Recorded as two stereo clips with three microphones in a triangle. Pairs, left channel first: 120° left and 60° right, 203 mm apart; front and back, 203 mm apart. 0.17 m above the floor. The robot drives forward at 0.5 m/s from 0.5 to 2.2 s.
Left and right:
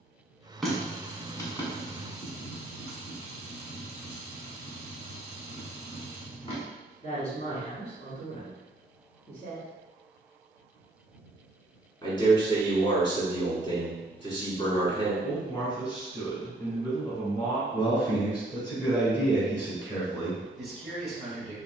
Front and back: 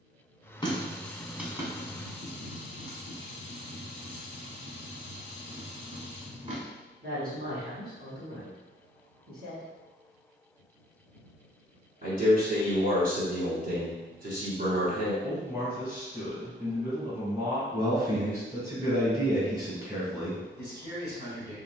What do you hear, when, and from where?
0.6 s a running tap: 30° left, 0.8 m; by 6.7 s 160° left, 0.9 m
7.0 s a woman speaking: 170° left, 1.7 m
12.0 s a man speaking: 175° left, 1.5 m
15.2 s a man speaking: 125° left, 1.1 m
17.7 s a man speaking: 140° left, 1.1 m
20.6 s a man speaking: 145° right, 1.6 m